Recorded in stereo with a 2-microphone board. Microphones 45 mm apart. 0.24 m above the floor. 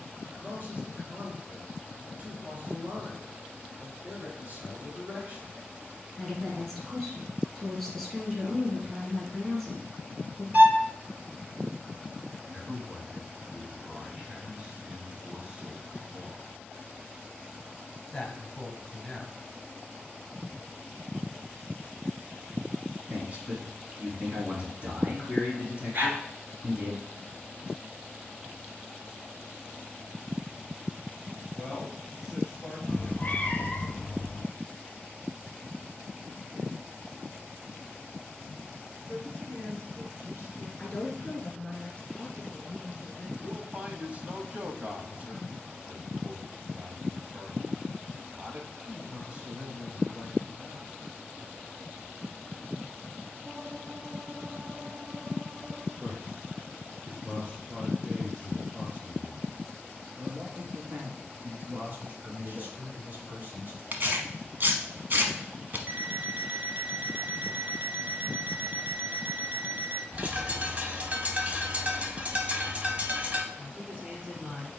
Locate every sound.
0.2 s a man speaking: 35° right (ahead or behind), 3.5 m
6.2 s a woman speaking: centre (ahead or behind), 4 m
10.5 s a violin: 45° right (ahead or behind), 0.7 m
12.5 s a man speaking: 20° right (ahead or behind), 1.9 m
18.1 s a man speaking: 10° left (ahead or behind), 1.8 m
23.1 s a man speaking: 30° right (ahead or behind), 1.8 m
25.9 s a dog barking: 50° right (ahead or behind), 1.7 m
31.5 s a man speaking: 10° right (ahead or behind), 1.4 m
32.9 s a cat meowing: 35° left (ahead or behind), 0.9 m
39.1 s a woman speaking: 55° right (ahead or behind), 2.5 m
40.8 s a woman speaking: 20° left (ahead or behind), 2 m
43.4 s a man speaking: 35° right (ahead or behind), 1.1 m
48.8 s a man speaking: 30° right (ahead or behind), 1.6 m
53.4 s a violin: 30° right (ahead or behind), 3.5 m
56.0 s a man speaking: 5° left (ahead or behind), 4 m
60.2 s a man speaking: 45° right (ahead or behind), 2 m
61.7 s a man speaking: 40° right (ahead or behind), 3 m
63.9 s tearing paper: 50° right (ahead or behind), 0.9 m
65.9 s an alarm clock: 45° right (ahead or behind), 1.4 m
70.1 s a bird: 35° right (ahead or behind), 0.8 m
73.5 s a man speaking: 25° right (ahead or behind), 4 m